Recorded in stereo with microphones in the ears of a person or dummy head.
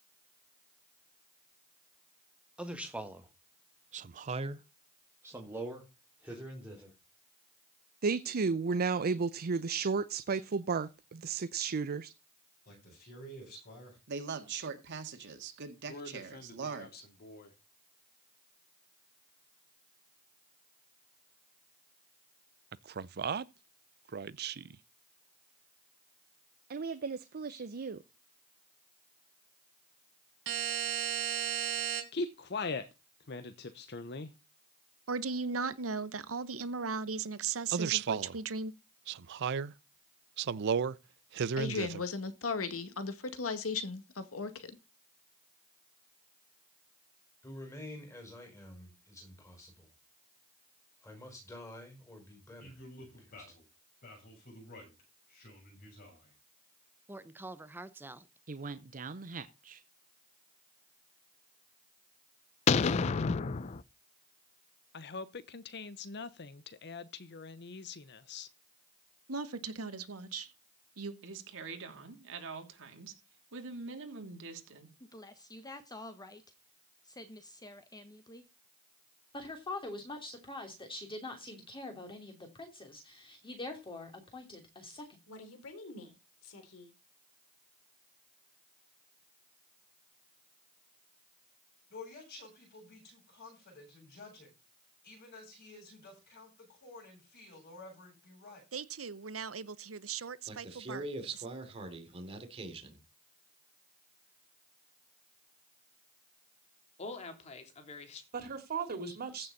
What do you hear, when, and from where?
2.6 s a man speaking: 5° right (ahead or behind), 2.5 m; by 7.0 s 10° right (ahead or behind), 4.5 m
8.0 s a woman speaking: 50° right (ahead or behind), 0.6 m
12.7 s a man speaking: 50° left (ahead or behind), 8.5 m
14.1 s a man speaking: 65° right (ahead or behind), 1.9 m
15.9 s a man speaking: 50° left (ahead or behind), 3 m
22.7 s a man speaking: 50° right (ahead or behind), 0.6 m
26.7 s a woman speaking: 50° right (ahead or behind), 0.7 m
30.5 s a buzzer: 60° right (ahead or behind), 2.5 m
32.1 s a man speaking: 55° left (ahead or behind), 1.1 m
35.1 s a woman speaking: 70° right (ahead or behind), 1.0 m
37.7 s a man speaking: 65° right (ahead or behind), 0.6 m
41.6 s a woman speaking: 70° left (ahead or behind), 1.9 m
47.4 s a man speaking: 15° left (ahead or behind), 5 m
52.6 s a man speaking: 55° left (ahead or behind), 7.5 m
57.1 s a woman speaking: 10° right (ahead or behind), 0.9 m
58.5 s a man speaking: 40° right (ahead or behind), 0.8 m
62.7 s an explosion: 35° left (ahead or behind), 0.6 m
64.9 s a woman speaking: 55° left (ahead or behind), 1.0 m
69.3 s a woman speaking: 80° right, 1.8 m
71.2 s a woman speaking: 70° right (ahead or behind), 3 m
75.0 s a woman speaking: 20° left (ahead or behind), 1.2 m
79.3 s a woman speaking: 25° left (ahead or behind), 3 m
85.3 s a woman speaking: 80° left, 3.5 m
91.9 s a woman speaking: 55° left (ahead or behind), 8.5 m
98.7 s a woman speaking: 70° right (ahead or behind), 0.9 m
100.5 s a man speaking: 30° right (ahead or behind), 3 m
107.0 s a woman speaking: 35° left (ahead or behind), 3 m
108.3 s a woman speaking: 50° right (ahead or behind), 2.5 m